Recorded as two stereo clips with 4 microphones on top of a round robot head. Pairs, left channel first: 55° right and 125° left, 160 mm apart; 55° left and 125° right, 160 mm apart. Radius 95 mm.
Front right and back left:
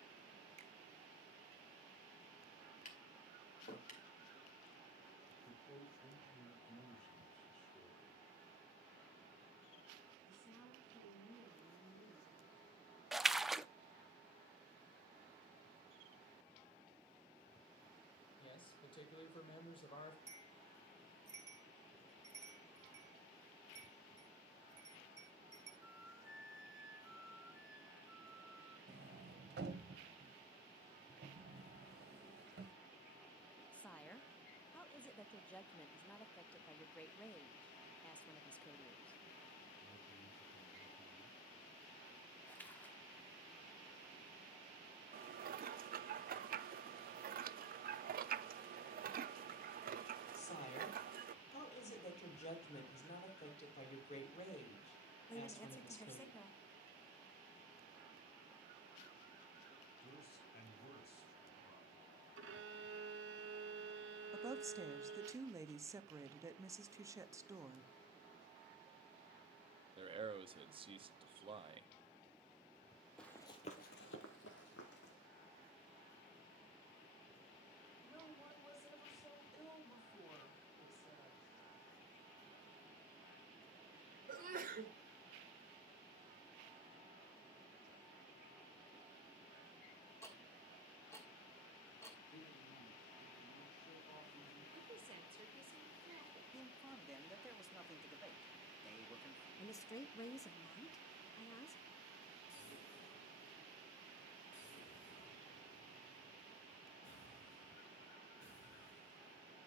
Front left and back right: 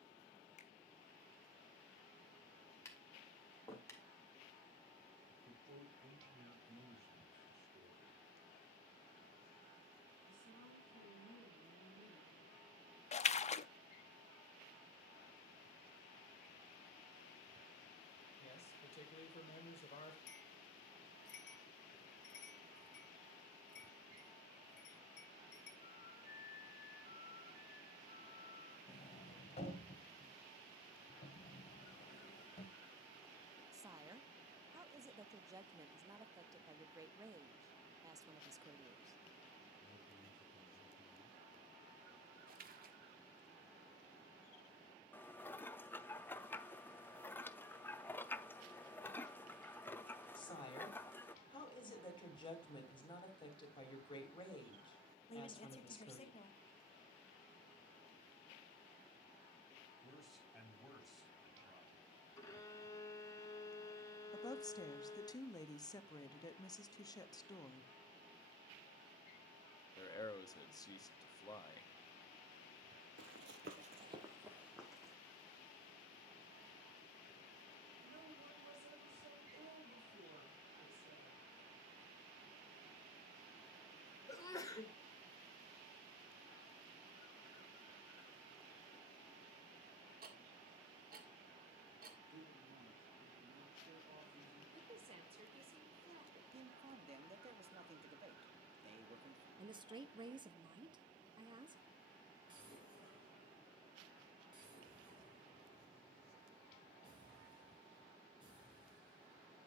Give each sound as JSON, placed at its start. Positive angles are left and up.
{"t": 0.6, "sound": "a finger snap", "azimuth_deg": 90, "distance_m": 1.4}
{"t": 2.9, "sound": "tapping", "azimuth_deg": -20, "distance_m": 1.9}
{"t": 5.5, "sound": "a man speaking", "azimuth_deg": -140, "distance_m": 3.5}
{"t": 10.2, "sound": "a woman speaking", "azimuth_deg": -130, "distance_m": 5.5}
{"t": 13.1, "sound": "a splash", "azimuth_deg": 40, "distance_m": 0.6}
{"t": 18.4, "sound": "a man speaking", "azimuth_deg": 5, "distance_m": 2.5}
{"t": 20.3, "sound": "a bell", "azimuth_deg": 50, "distance_m": 2.5}
{"t": 25.8, "sound": "a flute", "azimuth_deg": 40, "distance_m": 2.5}
{"t": 28.9, "sound": "a sliding door", "azimuth_deg": 110, "distance_m": 1.6}
{"t": 33.7, "sound": "a woman speaking", "azimuth_deg": -120, "distance_m": 0.5}
{"t": 39.8, "sound": "a man speaking", "azimuth_deg": -90, "distance_m": 6.5}
{"t": 42.5, "sound": "a splash", "azimuth_deg": -130, "distance_m": 1.1}
{"t": 45.1, "sound": "dishes clattering", "azimuth_deg": 130, "distance_m": 0.5}
{"t": 50.4, "sound": "a woman speaking", "azimuth_deg": -5, "distance_m": 3.0}
{"t": 55.3, "sound": "a woman speaking", "azimuth_deg": 20, "distance_m": 1.4}
{"t": 60.0, "sound": "a man speaking", "azimuth_deg": -35, "distance_m": 4.0}
{"t": 62.4, "sound": "a violin", "azimuth_deg": 125, "distance_m": 1.1}
{"t": 64.3, "sound": "a woman speaking", "azimuth_deg": 85, "distance_m": 0.7}
{"t": 70.0, "sound": "a man speaking", "azimuth_deg": 105, "distance_m": 0.7}
{"t": 73.2, "sound": "running footsteps", "azimuth_deg": -140, "distance_m": 1.1}
{"t": 78.0, "sound": "a woman speaking", "azimuth_deg": -145, "distance_m": 3.5}
{"t": 84.3, "sound": "a sneeze", "azimuth_deg": 120, "distance_m": 1.8}
{"t": 90.2, "sound": "ticking", "azimuth_deg": -125, "distance_m": 1.8}
{"t": 92.3, "sound": "a man speaking", "azimuth_deg": -95, "distance_m": 2.5}
{"t": 94.7, "sound": "a woman speaking", "azimuth_deg": 180, "distance_m": 2.5}
{"t": 96.5, "sound": "a man speaking", "azimuth_deg": -145, "distance_m": 1.0}
{"t": 99.6, "sound": "a woman speaking", "azimuth_deg": -105, "distance_m": 0.8}
{"t": 102.5, "sound": "an explosion", "azimuth_deg": -60, "distance_m": 3.5}